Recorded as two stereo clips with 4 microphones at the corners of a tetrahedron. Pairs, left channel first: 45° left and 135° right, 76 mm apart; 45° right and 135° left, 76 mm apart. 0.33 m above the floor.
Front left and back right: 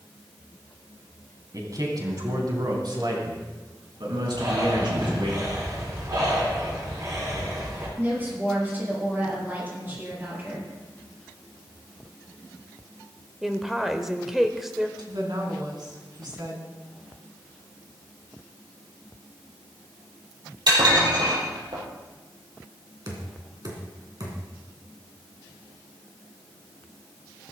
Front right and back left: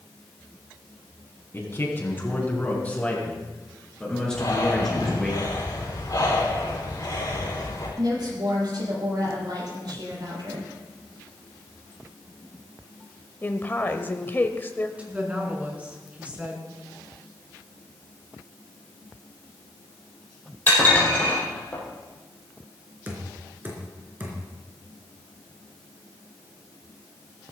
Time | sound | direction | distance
1.5 | a man speaking | 100° right | 3.5 m
4.3 | breathing | 95° right | 8 m
8.0 | a woman speaking | 160° left | 8 m
13.4 | a woman speaking | 50° right | 0.9 m
15.0 | a woman speaking | 155° right | 3.5 m
20.7 | dishes clattering | 115° right | 6 m
23.1 | knocking | 165° right | 3 m